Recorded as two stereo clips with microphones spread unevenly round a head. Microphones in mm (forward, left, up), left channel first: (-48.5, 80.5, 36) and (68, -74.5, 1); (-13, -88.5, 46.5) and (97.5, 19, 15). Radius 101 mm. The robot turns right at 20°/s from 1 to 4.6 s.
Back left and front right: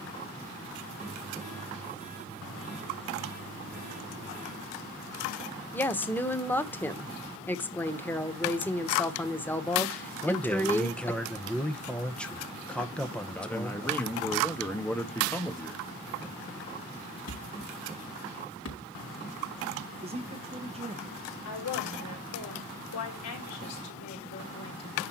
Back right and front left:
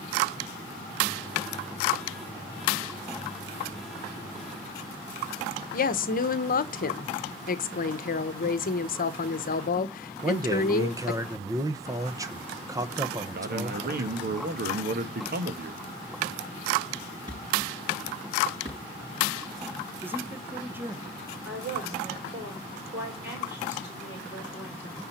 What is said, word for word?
Yes, knew and loved him, exclaimed Harold, raising himself on his elbow. One day we encountered a newly fallen tree, cocked up on its own. Irene were wondering what had become of you. Is he good for a journey? I was, therefore, quite anxious to make her acquaintance.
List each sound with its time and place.
5.7 s a woman speaking: 145° right, 1.0 m
10.2 s a man speaking: 30° left, 0.9 m
13.3 s a man speaking: 45° left, 1.2 m
17.3 s a thud: 115° left, 4 m
20.0 s a man speaking: 20° right, 1.1 m
21.4 s a woman speaking: 125° left, 4 m